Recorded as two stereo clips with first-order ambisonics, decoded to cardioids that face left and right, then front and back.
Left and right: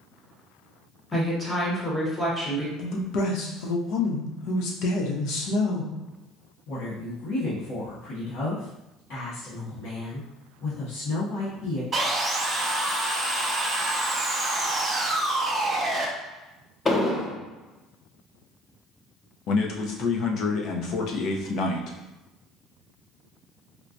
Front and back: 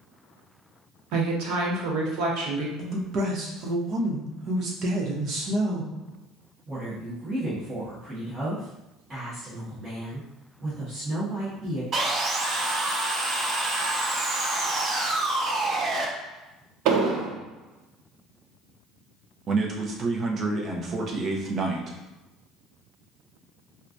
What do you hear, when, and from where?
1.1 s a woman speaking: 170° left, 1.0 m
2.8 s a man speaking: 125° left, 0.8 m
6.7 s a woman speaking: 105° left, 1.5 m
11.9 s sawing: 145° right, 0.5 m
16.9 s an explosion: 165° left, 0.8 m
19.5 s a man speaking: 125° left, 0.6 m